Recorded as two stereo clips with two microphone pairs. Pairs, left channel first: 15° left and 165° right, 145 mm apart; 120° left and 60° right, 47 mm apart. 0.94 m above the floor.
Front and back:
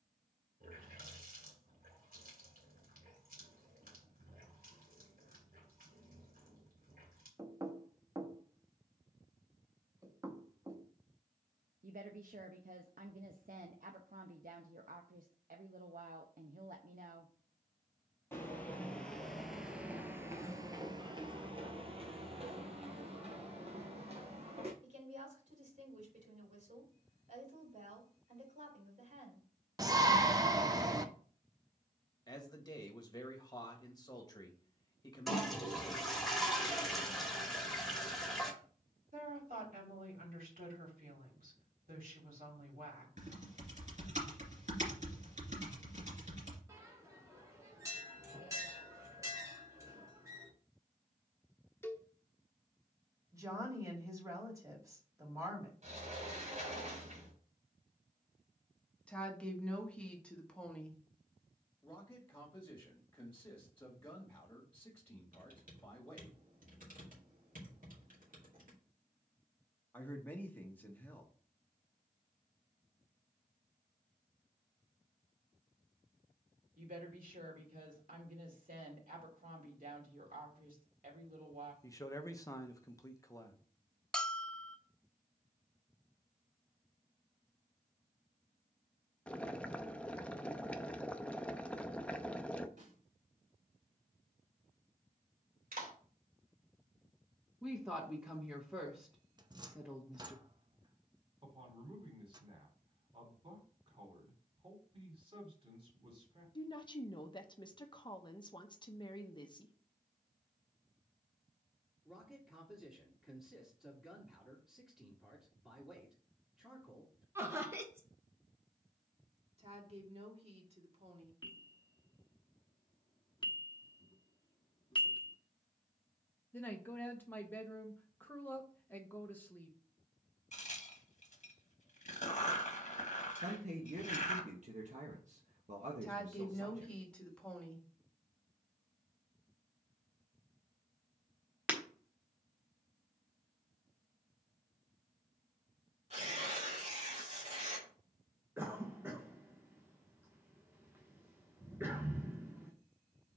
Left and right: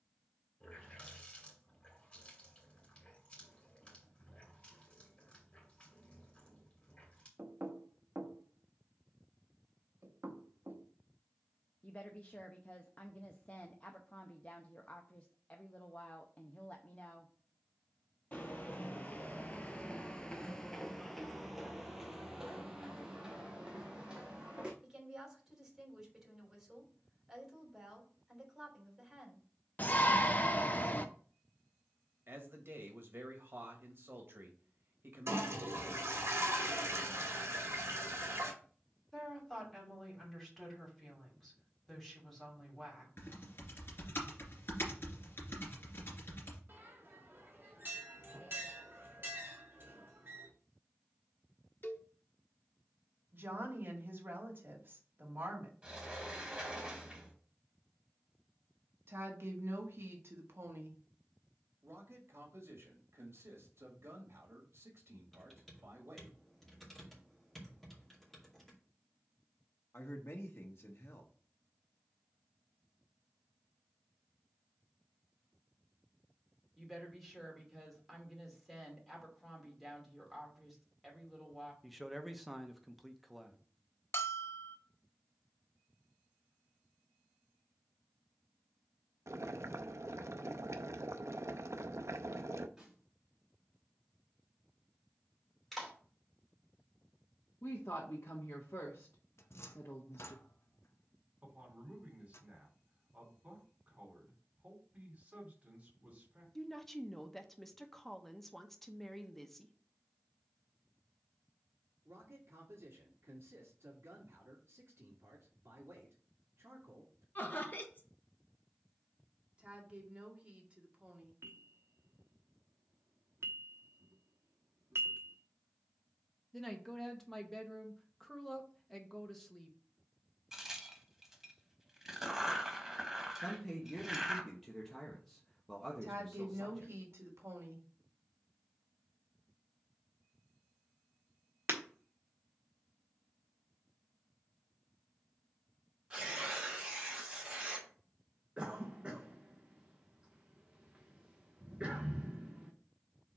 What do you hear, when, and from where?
0.6 s a running tap: 175° right, 2.5 m
7.4 s knocking: 100° right, 0.6 m
11.8 s a woman speaking: straight behind, 0.7 m
18.3 s footsteps: 85° left, 1.4 m; by 24.7 s 130° right, 2.5 m
24.8 s a woman speaking: 140° right, 3.5 m
29.8 s a shout: 140° left, 0.5 m
32.3 s a man speaking: 40° right, 1.4 m
35.3 s a toilet flushing: 75° right, 2 m
39.1 s a woman speaking: 155° right, 3 m
43.2 s typing on a keyboard: 160° left, 2.5 m
46.7 s a bell: 100° right, 1.8 m
51.8 s a cowbell: 85° left, 0.8 m
53.3 s a woman speaking: 100° right, 2 m
55.8 s a sliding door: 135° right, 3 m
59.1 s a woman speaking: 70° right, 1.1 m
61.8 s a man speaking: 65° right, 1.9 m
65.3 s typing on a keyboard: 155° right, 2.5 m
69.9 s a man speaking: 90° left, 1.3 m
76.8 s a woman speaking: 150° right, 2.5 m
81.8 s a man speaking: 35° left, 0.8 m
84.1 s a bell: 100° left, 0.6 m
89.3 s boiling: 70° right, 0.5 m
92.8 s a snare drum: 135° right, 2.5 m
95.7 s a clap: 155° right, 2.5 m
97.6 s a woman speaking: 115° left, 1.4 m
99.4 s a cupboard door: 135° left, 0.7 m
101.4 s a man speaking: 115° right, 2.5 m
106.5 s a woman speaking: 45° left, 0.8 m
112.0 s a man speaking: 80° right, 1.8 m
117.3 s laughter: 125° left, 1.2 m
119.6 s a woman speaking: 125° right, 1.8 m
121.4 s a bell: 45° right, 0.8 m
126.5 s a woman speaking: 60° left, 0.8 m
130.5 s a crack: 25° left, 1.2 m
133.4 s a man speaking: 160° right, 1.1 m
136.0 s a woman speaking: 70° right, 1.9 m
141.7 s breaking glass: 90° right, 1.4 m
146.1 s tearing paper: 130° right, 2 m
148.6 s a cough: 110° right, 1.0 m